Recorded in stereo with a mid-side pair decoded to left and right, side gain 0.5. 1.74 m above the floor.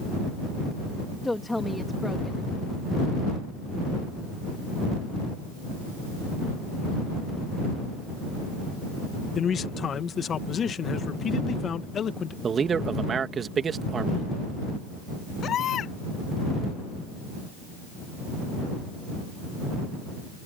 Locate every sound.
1.2 s a woman speaking: 10° left
9.3 s a man speaking: 50° left
12.4 s a man speaking: 40° right
15.4 s a baby crying: 55° left